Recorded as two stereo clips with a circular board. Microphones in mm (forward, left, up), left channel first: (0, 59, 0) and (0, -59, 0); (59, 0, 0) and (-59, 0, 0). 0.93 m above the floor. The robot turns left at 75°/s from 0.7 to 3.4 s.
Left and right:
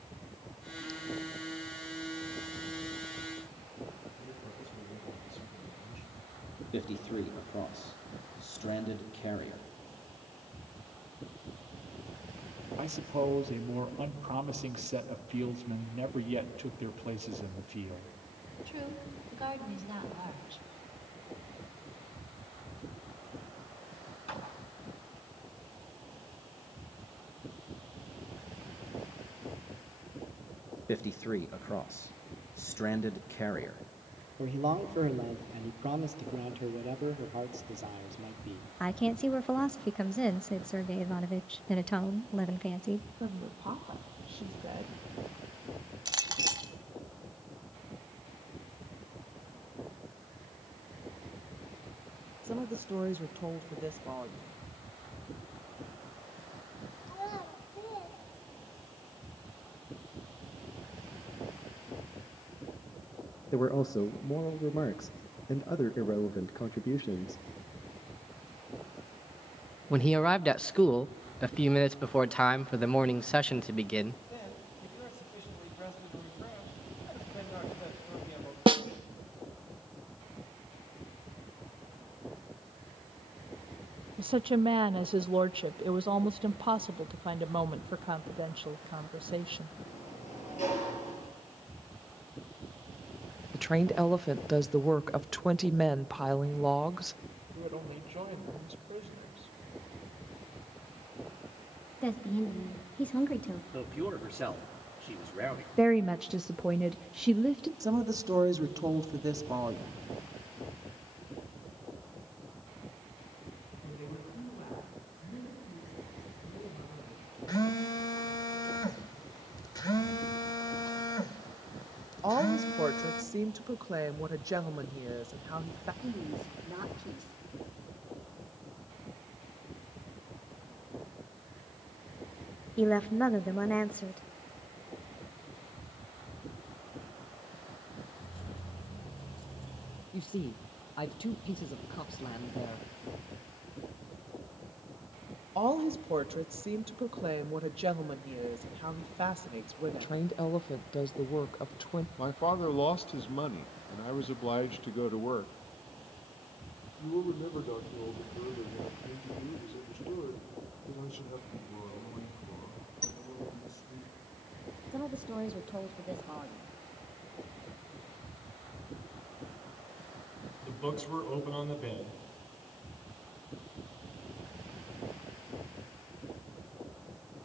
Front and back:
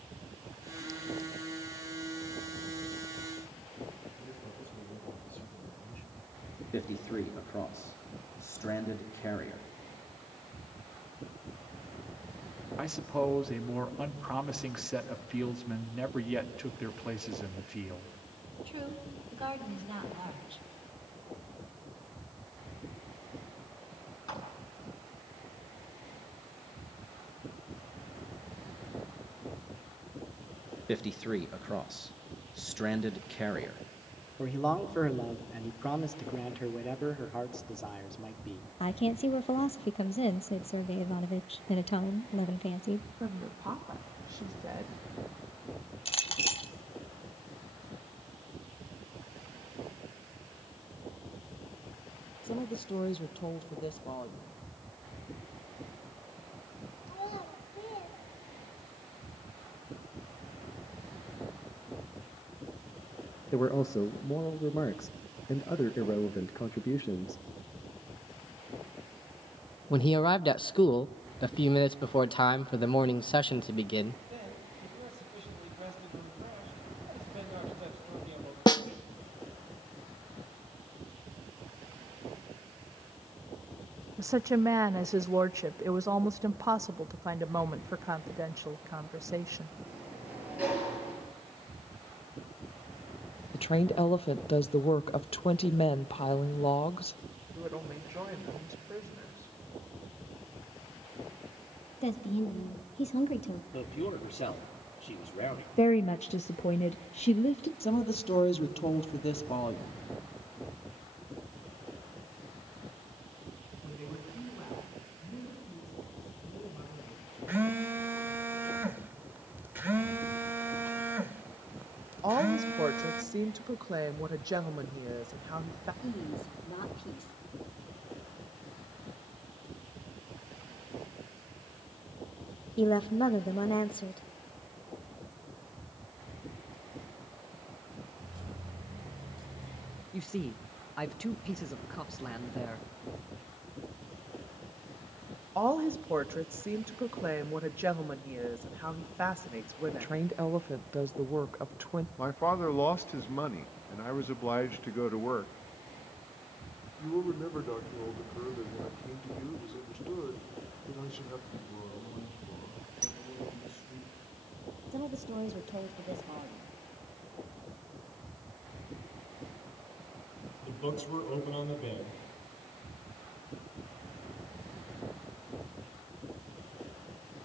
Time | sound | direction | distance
4.2 | a man speaking | 75° left | 7 m
6.7 | a man speaking | 65° left | 2.0 m
12.8 | a man speaking | 95° right | 2 m
18.6 | a woman speaking | 140° right | 4.5 m
24.3 | a clap | 55° left | 8 m
30.9 | a man speaking | 95° left | 0.9 m
34.4 | a man speaking | 85° right | 2 m
38.8 | a woman speaking | 10° left | 0.7 m
43.2 | a woman speaking | 125° right | 1.4 m
46.0 | a clink | 35° right | 1.0 m
52.4 | a woman speaking | 25° right | 1.0 m
57.1 | a child speaking | 35° left | 3 m
63.5 | a man speaking | 45° left | 1.0 m
69.9 | a man speaking | 10° left | 0.6 m
74.3 | a man speaking | 155° left | 6 m
78.7 | a snare drum | 50° right | 1.0 m
84.2 | a woman speaking | 120° right | 0.6 m
89.8 | a sliding door | 105° left | 7 m
93.5 | a woman speaking | straight ahead | 0.7 m
97.5 | a woman speaking | 115° right | 3.5 m
102.0 | a woman speaking | 15° left | 1.8 m
103.7 | a man speaking | 5° left | 2 m
105.8 | a woman speaking | 5° right | 0.8 m
107.8 | a woman speaking | 30° right | 1.5 m
113.8 | a man speaking | 85° left | 9.5 m
117.5 | a phone buzzing | 120° left | 0.7 m
122.2 | a woman speaking | 140° right | 1.1 m
126.0 | a woman speaking | 40° right | 2 m
132.8 | a woman speaking | 15° left | 1.0 m
138.2 | keys jangling | 130° left | 2.5 m
140.1 | a man speaking | 85° left | 0.8 m
145.6 | a woman speaking | 110° right | 1.4 m
149.9 | a woman speaking | 110° left | 0.5 m
152.2 | a man speaking | 70° left | 0.9 m
157.0 | a man speaking | 85° left | 2.5 m
161.5 | a man speaking | 30° left | 8.5 m
163.0 | a squeak | 135° left | 0.8 m
164.9 | a woman speaking | 170° right | 1.2 m
170.6 | a man speaking | 10° left | 4 m